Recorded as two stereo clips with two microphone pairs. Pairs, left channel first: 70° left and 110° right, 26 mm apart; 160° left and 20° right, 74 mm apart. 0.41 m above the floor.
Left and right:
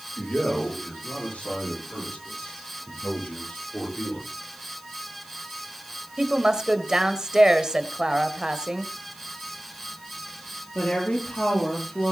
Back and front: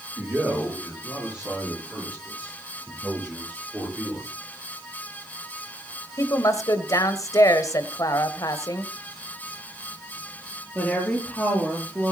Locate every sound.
0.2 s a man speaking: 50° left, 9.5 m; by 4.3 s 75° left, 11.5 m
6.2 s a woman speaking: 170° right, 1.6 m
10.8 s a woman speaking: 95° left, 7.5 m